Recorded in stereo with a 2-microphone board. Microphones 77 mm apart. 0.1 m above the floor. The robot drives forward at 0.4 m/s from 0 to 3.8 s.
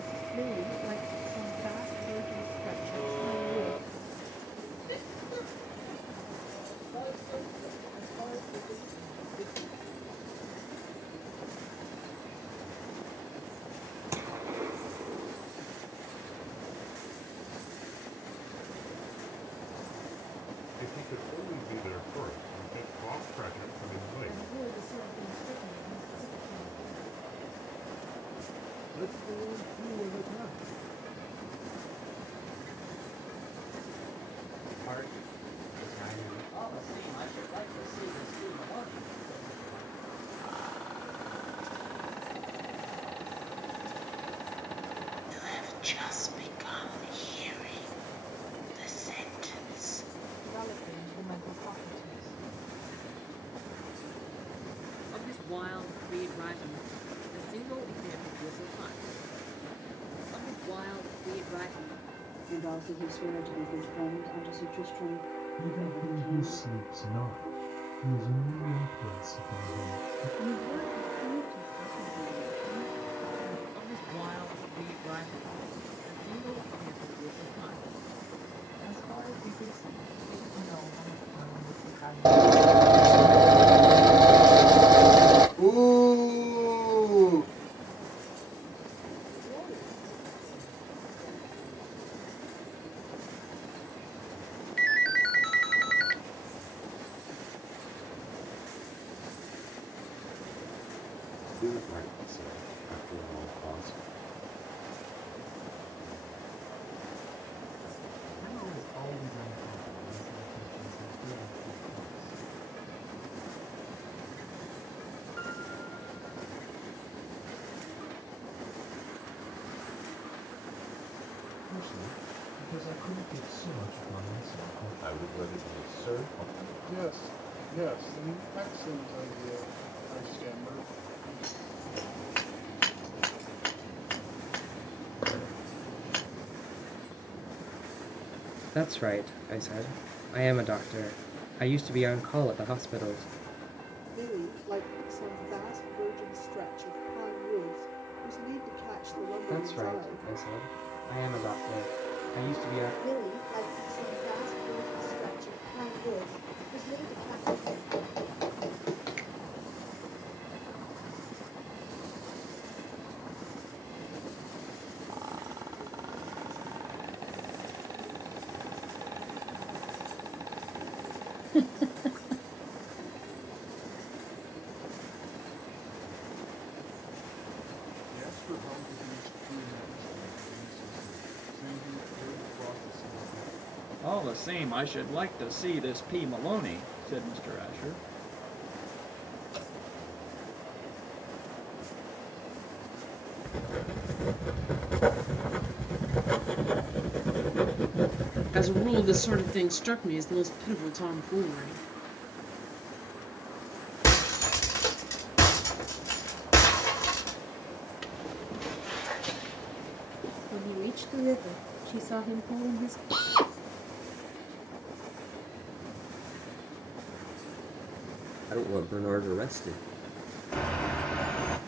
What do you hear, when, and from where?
0.3 s a woman speaking: 30° right (ahead or behind), 1.3 m; by 3.8 s 20° right (ahead or behind), 2 m
2.9 s a buzzer: 25° left (ahead or behind), 1.4 m; by 3.9 s 20° left (ahead or behind), 1.7 m
4.9 s a woman speaking: 65° left (ahead or behind), 5.5 m
7.9 s a woman speaking: 25° left (ahead or behind), 5 m
9.6 s a snare drum: 35° left (ahead or behind), 3.5 m
14.1 s a gunshot: 45° right (ahead or behind), 1.5 m
20.8 s a man speaking: 50° left (ahead or behind), 3 m
24.2 s a woman speaking: 45° left (ahead or behind), 2 m
28.9 s a man speaking: centre (ahead or behind), 1.5 m
34.9 s a man speaking: 50° left (ahead or behind), 5.5 m
36.5 s a man speaking: 50° left (ahead or behind), 5 m
40.4 s a rattle: 15° left (ahead or behind), 3 m
45.3 s whispering: 5° right (ahead or behind), 1.1 m
50.4 s a woman speaking: 70° left (ahead or behind), 7 m
55.1 s a woman speaking: 5° left (ahead or behind), 1.1 m
60.3 s a woman speaking: 5° right (ahead or behind), 1.9 m
62.5 s a woman speaking: 30° left (ahead or behind), 4 m
65.6 s a man speaking: 60° left (ahead or behind), 6 m
70.4 s a woman speaking: 25° right (ahead or behind), 1.8 m
73.7 s a woman speaking: 15° right (ahead or behind), 1.6 m
78.8 s a woman speaking: 40° left (ahead or behind), 7 m
82.2 s a drill: 75° right (ahead or behind), 1.9 m
85.6 s a shout: 65° left (ahead or behind), 7.5 m
89.4 s a woman speaking: 40° left (ahead or behind), 5.5 m
94.8 s a ringtone: 10° left (ahead or behind), 0.8 m
101.5 s a man speaking: 25° left (ahead or behind), 4.5 m
108.4 s a man speaking: 45° left (ahead or behind), 8.5 m
115.4 s a piano: 20° left (ahead or behind), 1.1 m
121.7 s a man speaking: 55° left (ahead or behind), 7 m
125.0 s a man speaking: 40° left (ahead or behind), 6.5 m
126.5 s a man speaking: 20° right (ahead or behind), 3 m
131.4 s scissors: 30° left (ahead or behind), 4.5 m
135.2 s a dropped coin: 60° left (ahead or behind), 1.3 m
138.8 s a man speaking: 10° right (ahead or behind), 1.2 m
144.1 s a woman speaking: 60° right (ahead or behind), 3 m
149.5 s a man speaking: 60° left (ahead or behind), 7.5 m
153.0 s a woman speaking: 65° left (ahead or behind), 5 m
157.5 s running footsteps: 65° left (ahead or behind), 3 m; by 159.2 s 55° left (ahead or behind), 4 m
159.2 s a finger snap: 15° right (ahead or behind), 1.9 m
165.1 s a rattle: 55° right (ahead or behind), 0.7 m
171.5 s a giggle: 15° left (ahead or behind), 1.0 m
178.1 s a man speaking: 65° right (ahead or behind), 3 m
184.0 s a man speaking: 20° right (ahead or behind), 1.6 m
189.5 s dripping: 65° right (ahead or behind), 2.5 m
193.4 s writing: 15° left (ahead or behind), 1.3 m
198.5 s a woman speaking: 5° left (ahead or behind), 1.9 m
204.0 s breaking glass: 45° left (ahead or behind), 6.5 m
208.0 s footsteps: centre (ahead or behind), 3.5 m; by 210.3 s 25° left (ahead or behind), 3 m
210.5 s a woman speaking: 45° right (ahead or behind), 2 m
213.1 s a drill: 65° left (ahead or behind), 1.6 m
218.5 s a man speaking: 35° right (ahead or behind), 1.4 m
220.5 s a bird: 15° left (ahead or behind), 4.5 m